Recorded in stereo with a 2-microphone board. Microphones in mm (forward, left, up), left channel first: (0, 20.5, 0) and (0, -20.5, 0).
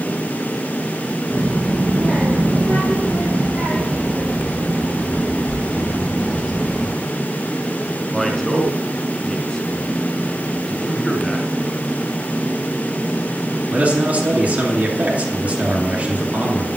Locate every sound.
1.3 s a child speaking: 15° right (ahead or behind), 2 m
8.1 s a man speaking: 10° left (ahead or behind), 1.4 m
13.7 s a man speaking: 35° right (ahead or behind), 2.5 m